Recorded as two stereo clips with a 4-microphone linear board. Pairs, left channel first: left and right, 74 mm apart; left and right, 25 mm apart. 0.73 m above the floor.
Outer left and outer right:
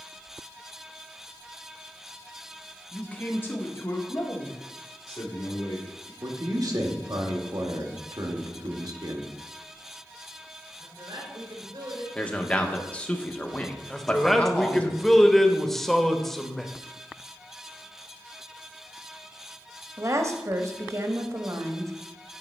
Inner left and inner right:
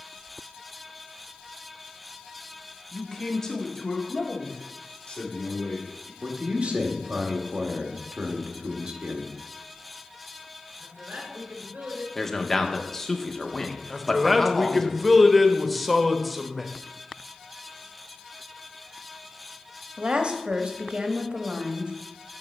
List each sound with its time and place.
2.9 s a man speaking: 15° left (ahead or behind), 1.6 m; by 6.1 s 70° left (ahead or behind), 2.5 m
6.2 s a man speaking: 60° right (ahead or behind), 1.8 m
10.8 s a man speaking: 75° right (ahead or behind), 3 m
12.2 s a man speaking: 15° left (ahead or behind), 1.1 m
13.9 s a man speaking: centre (ahead or behind), 0.8 m
20.0 s a woman speaking: 45° right (ahead or behind), 1.1 m